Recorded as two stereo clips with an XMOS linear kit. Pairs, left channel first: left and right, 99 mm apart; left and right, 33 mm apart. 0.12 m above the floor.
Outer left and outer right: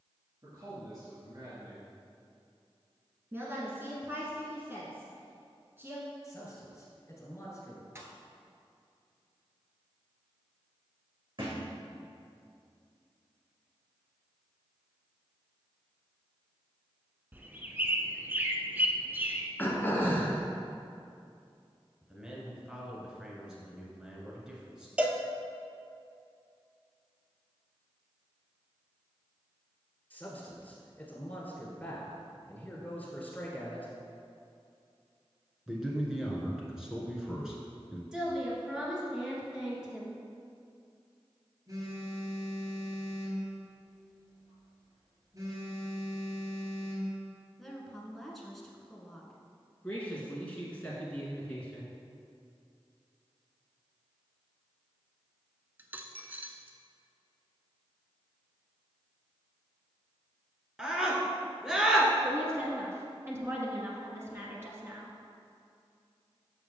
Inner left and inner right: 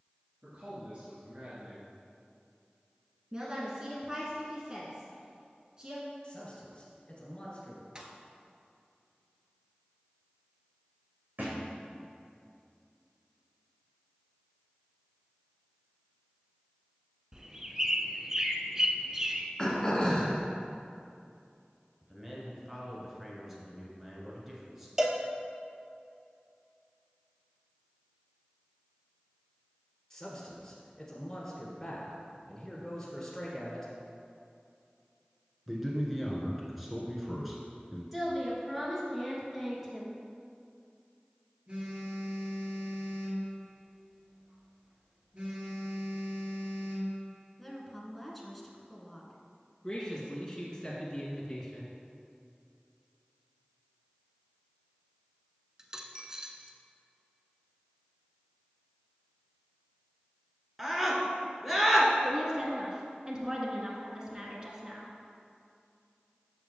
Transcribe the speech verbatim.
Meal done with seed and pie, fifty cents. Chia? Substance. It's a monster. The men who followed the framers of the new plan were of different substance. It's a monster bat. And here goes for strikeout. They did me the honor to consult me first. And Sylvia promised and thanked him. Thereupon Lazarus took the walk. Graciously, she accepted the invitation. Ah! Ah! But we have said enough, and more than enough on this matter just now.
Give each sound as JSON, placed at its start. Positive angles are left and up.
{"t": 0.4, "sound": "a man speaking", "side_deg": -40, "distance_m": 2.0}
{"t": 3.3, "sound": "a woman speaking", "side_deg": -25, "distance_m": 1.4}
{"t": 6.2, "sound": "a man speaking", "side_deg": 30, "distance_m": 2.0}
{"t": 8.0, "sound": "a pop", "side_deg": -25, "distance_m": 0.9}
{"t": 11.4, "sound": "a thud", "side_deg": -55, "distance_m": 2.5}
{"t": 17.3, "sound": "a bird", "side_deg": -20, "distance_m": 0.6}
{"t": 19.6, "sound": "throat clearing", "side_deg": 20, "distance_m": 1.4}
{"t": 22.0, "sound": "a man speaking", "side_deg": -5, "distance_m": 1.7}
{"t": 25.0, "sound": "a cowbell", "side_deg": -10, "distance_m": 0.8}
{"t": 30.1, "sound": "a man speaking", "side_deg": 15, "distance_m": 1.3}
{"t": 35.7, "sound": "a man speaking", "side_deg": -5, "distance_m": 1.3}
{"t": 38.1, "sound": "a woman speaking", "side_deg": -10, "distance_m": 2.0}
{"t": 41.7, "sound": "a phone buzzing", "side_deg": -40, "distance_m": 2.5}
{"t": 47.6, "sound": "a woman speaking", "side_deg": 0, "distance_m": 1.1}
{"t": 49.8, "sound": "a man speaking", "side_deg": 10, "distance_m": 1.5}
{"t": 55.8, "sound": "a dropped coin", "side_deg": -20, "distance_m": 0.6}
{"t": 60.8, "sound": "a scream", "side_deg": -5, "distance_m": 1.3}
{"t": 62.2, "sound": "a woman speaking", "side_deg": -25, "distance_m": 1.3}